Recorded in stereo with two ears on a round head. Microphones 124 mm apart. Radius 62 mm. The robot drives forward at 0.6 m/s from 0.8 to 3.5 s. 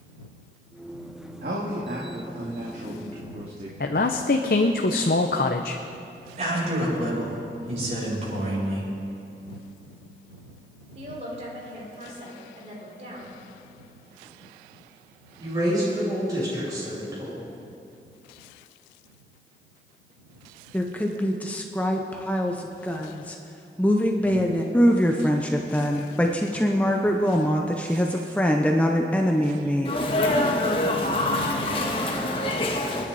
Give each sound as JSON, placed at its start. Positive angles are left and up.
{"t": 1.4, "sound": "a man speaking", "side_deg": -75, "distance_m": 2.0}
{"t": 3.8, "sound": "a man speaking", "side_deg": 75, "distance_m": 0.8}
{"t": 6.4, "sound": "a man speaking", "side_deg": -55, "distance_m": 7.0}
{"t": 10.9, "sound": "a woman speaking", "side_deg": -50, "distance_m": 4.5}
{"t": 15.4, "sound": "a woman speaking", "side_deg": -25, "distance_m": 7.0}
{"t": 20.7, "sound": "a woman speaking", "side_deg": 10, "distance_m": 1.5}
{"t": 24.7, "sound": "a woman speaking", "side_deg": 10, "distance_m": 0.7}
{"t": 29.9, "sound": "a sneeze", "side_deg": 35, "distance_m": 1.8}